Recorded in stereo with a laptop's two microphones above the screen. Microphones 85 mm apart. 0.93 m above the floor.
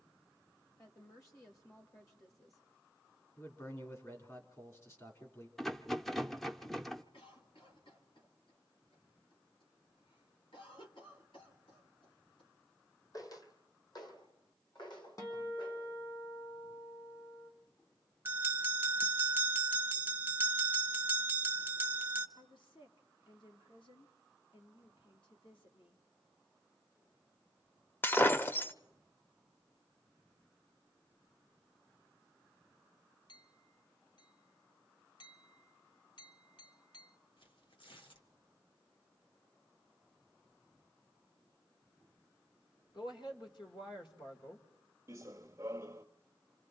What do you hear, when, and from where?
0.8 s a woman speaking: 35° left (ahead or behind), 1.5 m
3.4 s a man speaking: 35° left (ahead or behind), 2 m
5.6 s a rattle: 5° left (ahead or behind), 0.5 m
7.1 s a cough: 70° left (ahead or behind), 3 m
13.1 s footsteps: 45° left (ahead or behind), 1.7 m; by 16.0 s 60° left (ahead or behind), 3.5 m
15.2 s a guitar: 45° left (ahead or behind), 4 m
18.2 s a bell: 25° right (ahead or behind), 0.9 m
22.4 s a woman speaking: 70° left (ahead or behind), 2 m
28.0 s breaking glass: 25° left (ahead or behind), 0.7 m
33.3 s a clink: 60° left (ahead or behind), 2.0 m
37.4 s tearing paper: 75° left (ahead or behind), 1.9 m
42.9 s a man speaking: 60° left (ahead or behind), 3 m
45.1 s running footsteps: 30° right (ahead or behind), 1.0 m